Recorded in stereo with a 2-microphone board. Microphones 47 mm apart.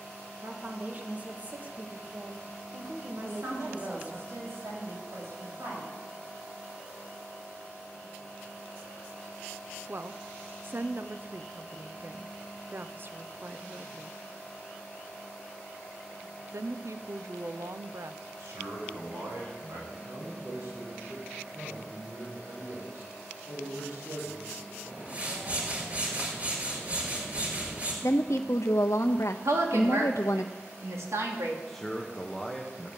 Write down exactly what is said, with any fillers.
Our foundation has had six people killed, including my late mother. Some of those are still studying poison fire. Well, send number three company again. The officer replied hurriedly. Then the people drew a long breath. Sure, the line, I Then the people drew a long breath and muttered to one another. In the Steinbridge. Sure, Goliath,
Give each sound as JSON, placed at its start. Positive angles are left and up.
{"t": 0.4, "sound": "a woman speaking", "side_deg": -35, "distance_m": 2.0}
{"t": 3.2, "sound": "a woman speaking", "side_deg": -65, "distance_m": 8.0}
{"t": 9.9, "sound": "a woman speaking", "side_deg": -45, "distance_m": 0.7}
{"t": 16.5, "sound": "a woman speaking", "side_deg": -80, "distance_m": 0.9}
{"t": 18.4, "sound": "a man speaking", "side_deg": -75, "distance_m": 7.0}
{"t": 19.9, "sound": "a man speaking", "side_deg": -90, "distance_m": 6.0}
{"t": 24.9, "sound": "a whoosh", "side_deg": -30, "distance_m": 4.5}
{"t": 28.0, "sound": "a woman speaking", "side_deg": 70, "distance_m": 0.6}
{"t": 29.4, "sound": "a woman speaking", "side_deg": -75, "distance_m": 3.0}
{"t": 31.7, "sound": "a man speaking", "side_deg": 5, "distance_m": 1.3}